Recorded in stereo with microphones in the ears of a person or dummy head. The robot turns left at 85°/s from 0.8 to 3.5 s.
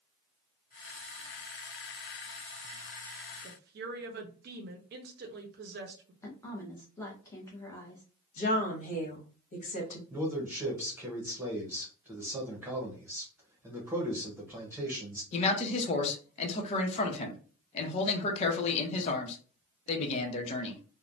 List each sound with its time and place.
3.4 s a woman speaking: 55° right (ahead or behind), 0.7 m
6.2 s a woman speaking: 15° left (ahead or behind), 0.9 m
8.4 s a woman speaking: 45° left (ahead or behind), 1.1 m
10.1 s a man speaking: 15° right (ahead or behind), 0.9 m
15.3 s a man speaking: 40° left (ahead or behind), 0.7 m